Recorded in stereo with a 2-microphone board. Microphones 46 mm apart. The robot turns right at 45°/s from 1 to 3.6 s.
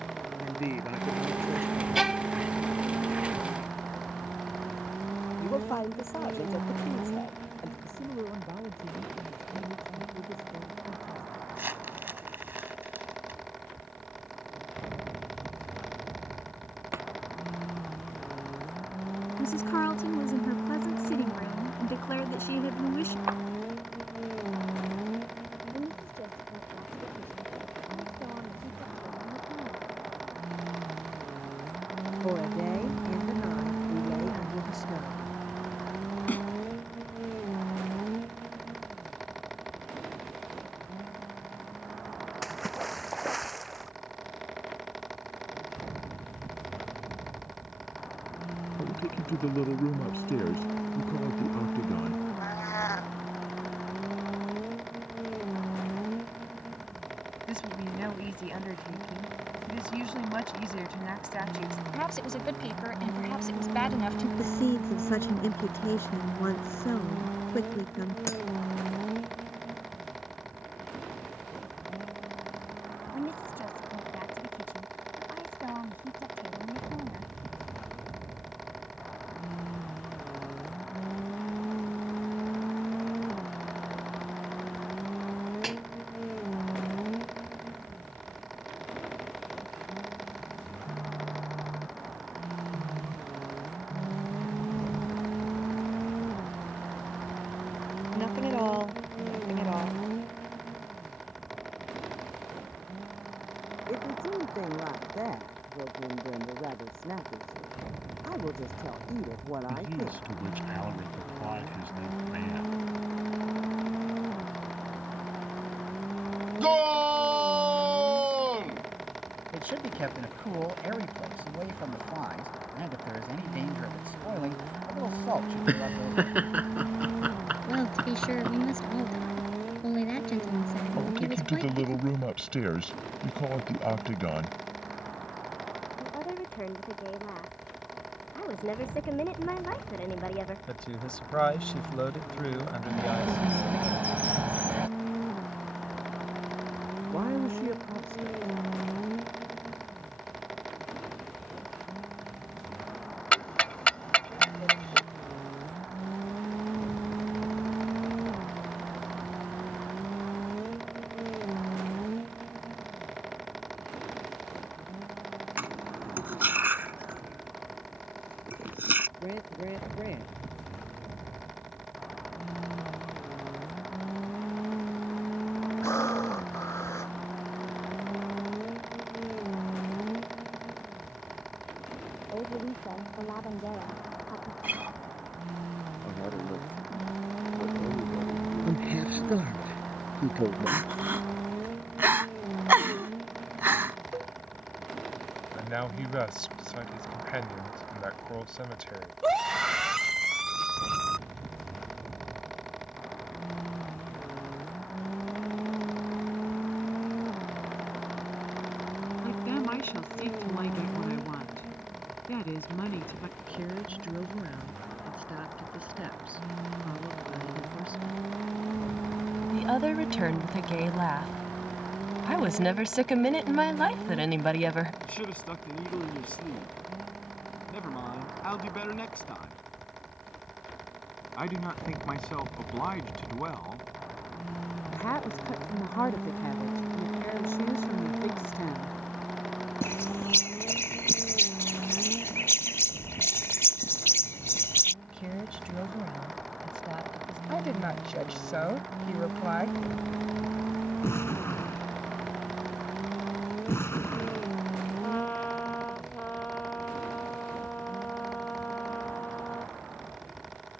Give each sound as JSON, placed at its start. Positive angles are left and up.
{"t": 0.4, "sound": "a man speaking", "azimuth_deg": -130}
{"t": 1.9, "sound": "a violin", "side_deg": -5}
{"t": 5.4, "sound": "a man speaking", "side_deg": 65}
{"t": 7.8, "sound": "a man speaking", "side_deg": -75}
{"t": 11.5, "sound": "crumpling", "side_deg": -50}
{"t": 16.9, "sound": "a pop", "side_deg": -65}
{"t": 19.4, "sound": "a woman speaking", "side_deg": 60}
{"t": 23.3, "sound": "a clap", "side_deg": -65}
{"t": 25.7, "sound": "a woman speaking", "side_deg": -60}
{"t": 32.2, "sound": "a woman speaking", "side_deg": -5}
{"t": 36.3, "sound": "a snare drum", "side_deg": 40}
{"t": 42.4, "sound": "a splash", "side_deg": 0}
{"t": 48.8, "sound": "a man speaking", "side_deg": 60}
{"t": 52.4, "sound": "a cat meowing", "side_deg": 80}
{"t": 57.5, "sound": "a woman speaking", "side_deg": -20}
{"t": 61.9, "sound": "a woman speaking", "side_deg": 15}
{"t": 64.4, "sound": "a woman speaking", "side_deg": 60}
{"t": 68.3, "sound": "breaking glass", "side_deg": 85}
{"t": 73.1, "sound": "a woman speaking", "side_deg": -50}
{"t": 85.6, "sound": "a snare drum", "side_deg": -5}
{"t": 90.7, "sound": "a phone buzzing", "side_deg": -65}
{"t": 98.1, "sound": "a woman speaking", "side_deg": -40}
{"t": 103.9, "sound": "a woman speaking", "side_deg": -65}
{"t": 109.7, "sound": "a man speaking", "side_deg": -35}
{"t": 116.6, "sound": "a shout", "side_deg": -30}
{"t": 119.5, "sound": "a man speaking", "side_deg": -35}
{"t": 125.7, "sound": "laughter", "side_deg": -35}
{"t": 127.7, "sound": "a woman speaking", "side_deg": 15}
{"t": 131.0, "sound": "a man speaking", "side_deg": -20}
{"t": 136.0, "sound": "a woman speaking", "side_deg": 40}
{"t": 140.7, "sound": "a man speaking", "side_deg": 25}
{"t": 142.9, "sound": "a bird", "side_deg": -35}
{"t": 147.1, "sound": "a woman speaking", "side_deg": -60}
{"t": 153.3, "sound": "ticking", "side_deg": 25}
{"t": 165.6, "sound": "cutlery clinking", "side_deg": -45}
{"t": 169.2, "sound": "a man speaking", "side_deg": -75}
{"t": 175.8, "sound": "breathing", "side_deg": 85}
{"t": 182.3, "sound": "a woman speaking", "side_deg": 35}
{"t": 184.6, "sound": "a guitar", "side_deg": -40}
{"t": 186.0, "sound": "a man speaking", "side_deg": 40}
{"t": 188.7, "sound": "a man speaking", "side_deg": -35}
{"t": 190.7, "sound": "crying", "side_deg": -50}
{"t": 194.1, "sound": "a cowbell", "side_deg": -60}
{"t": 195.6, "sound": "a man speaking", "side_deg": -20}
{"t": 199.2, "sound": "a scream", "side_deg": -10}
{"t": 209.2, "sound": "a woman speaking", "side_deg": 50}
{"t": 213.4, "sound": "a woman speaking", "side_deg": -30}
{"t": 219.5, "sound": "a woman speaking", "side_deg": -10}
{"t": 225.0, "sound": "a man speaking", "side_deg": 30}
{"t": 231.4, "sound": "a man speaking", "side_deg": 15}
{"t": 234.9, "sound": "a woman speaking", "side_deg": 55}
{"t": 239.8, "sound": "a bird", "side_deg": 60}
{"t": 245.0, "sound": "a woman speaking", "side_deg": -20}
{"t": 247.5, "sound": "a woman speaking", "side_deg": -15}
{"t": 251.0, "sound": "an explosion", "side_deg": 65}
{"t": 255.0, "sound": "a trumpet", "side_deg": 40}